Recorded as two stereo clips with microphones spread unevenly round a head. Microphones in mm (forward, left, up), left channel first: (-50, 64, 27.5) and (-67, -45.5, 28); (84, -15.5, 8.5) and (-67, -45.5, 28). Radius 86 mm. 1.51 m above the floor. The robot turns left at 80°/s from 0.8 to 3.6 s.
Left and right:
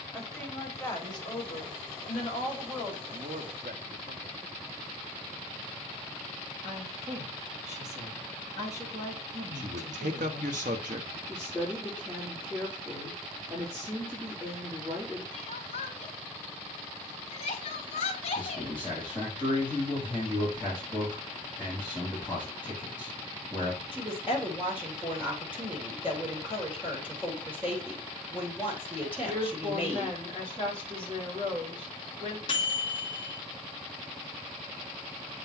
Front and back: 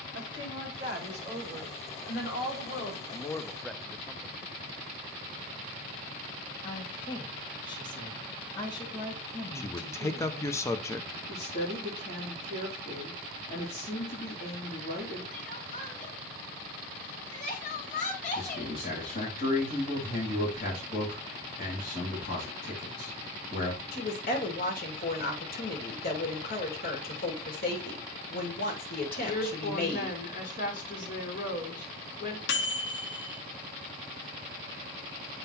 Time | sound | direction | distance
0.1 | a woman speaking | 165° left | 4.5 m
3.1 | a man speaking | 40° right | 0.7 m
6.6 | a woman speaking | 50° right | 3 m
9.6 | a man speaking | 65° right | 0.8 m
11.3 | a woman speaking | 35° right | 3.5 m
15.3 | crying | 55° left | 1.5 m
18.4 | a man speaking | 20° right | 3.5 m
23.9 | a woman speaking | 15° right | 2.5 m
29.2 | a woman speaking | 25° right | 3 m
32.5 | a microwave | 20° left | 0.8 m